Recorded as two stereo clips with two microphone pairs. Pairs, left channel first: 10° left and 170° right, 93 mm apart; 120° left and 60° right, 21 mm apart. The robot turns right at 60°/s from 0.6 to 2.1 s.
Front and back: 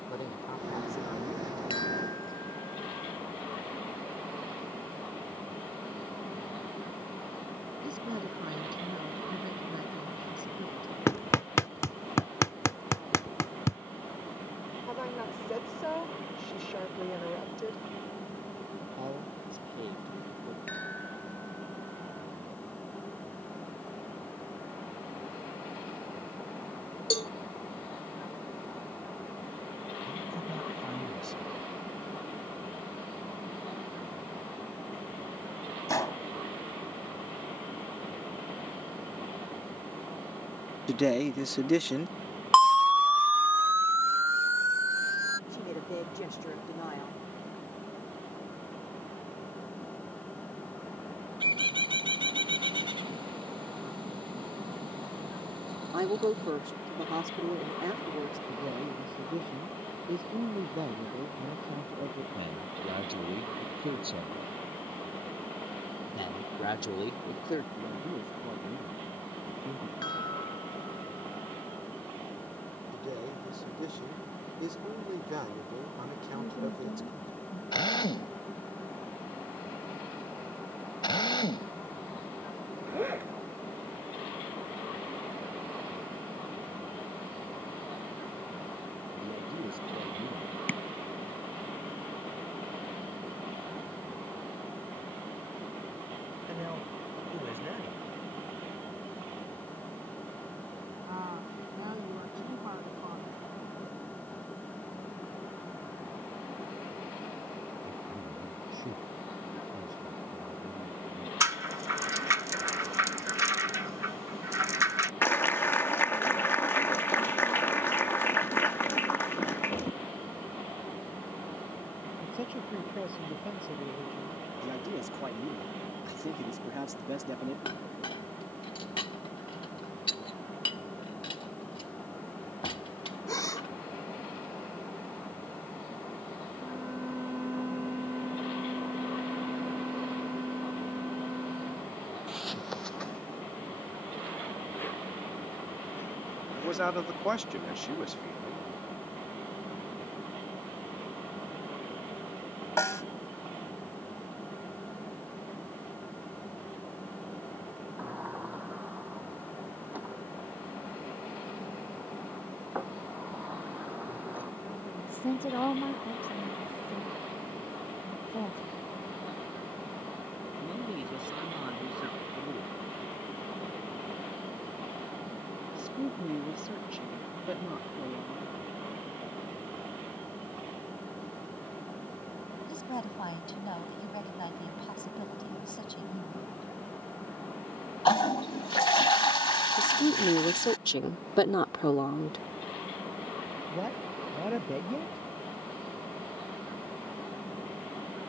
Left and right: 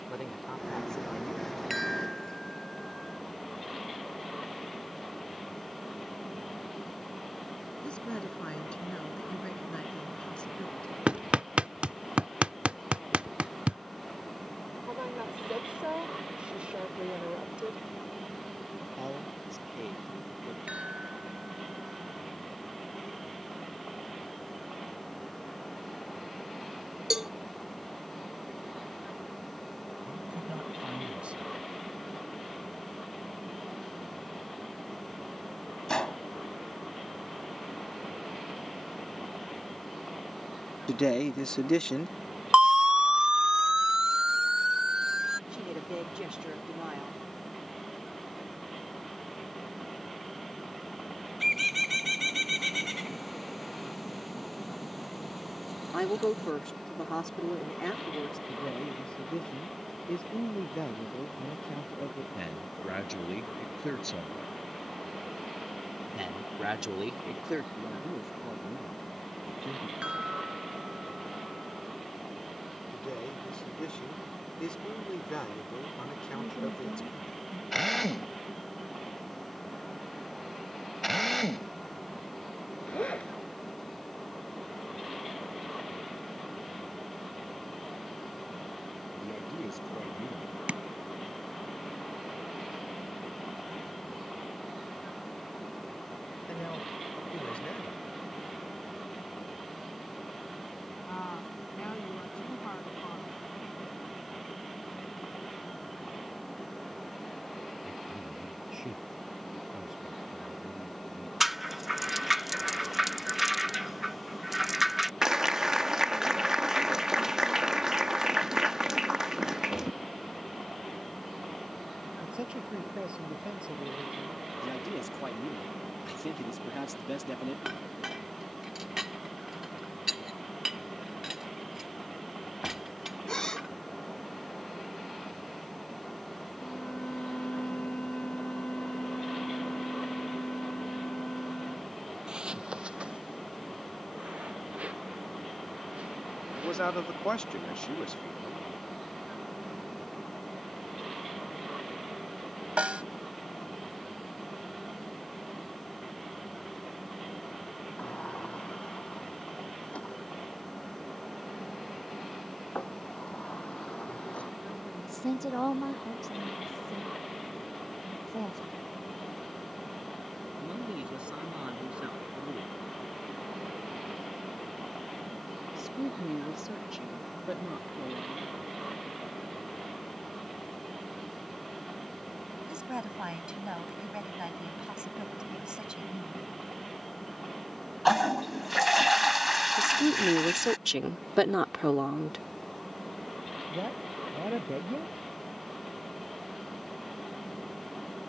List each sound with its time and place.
0.1 s a man speaking: 40° left; by 1.6 s 100° left
1.7 s a chime: 30° left; by 3.2 s 55° left
7.8 s a woman speaking: 160° left
11.1 s hammering: 45° right
14.8 s a woman speaking: 70° right
18.9 s a man speaking: 145° right
20.7 s a chime: 60° right
27.1 s a cowbell: 10° left
30.1 s a man speaking: 70° right
35.9 s a gunshot: 65° left
40.9 s a man speaking: 100° left
42.5 s a siren: 85° right; by 45.4 s 120° right
45.5 s a man speaking: 30° right
51.4 s a bird: 145° right
55.9 s a woman speaking: 175° right
58.5 s a man speaking: 165° left
62.3 s a man speaking: 165° right
66.1 s a man speaking: 5° right
67.8 s a man speaking: 130° right
70.0 s a chime: 20° right
72.9 s a man speaking: 165° left
76.3 s a woman speaking: 20° left
77.7 s a drill: 40° left
82.9 s a zipper: 125° left
89.2 s a man speaking: 155° right
90.7 s tapping: 60° right
96.5 s a man speaking: 130° left
101.1 s a woman speaking: 150° left
107.8 s a man speaking: 130° right
111.4 s a rattle: 130° right
115.2 s a clap: 30° right
122.2 s a man speaking: 95° right
124.6 s a man speaking: 155° right
127.7 s a clink: 10° left
133.3 s a gasp: 60° left
136.6 s a violin: 125° left
142.3 s footsteps: 90° right; by 147.0 s 50° right
146.6 s a man speaking: 110° left
152.8 s a snare drum: 45° right
158.0 s a sliding door: 120° left
164.8 s a woman speaking: 50° left
170.6 s a man speaking: 90° right
175.7 s a woman speaking: 105° right
182.7 s a woman speaking: 15° right
188.1 s a toilet flushing: 20° left
189.8 s a woman speaking: 15° left
193.7 s a man speaking: 85° right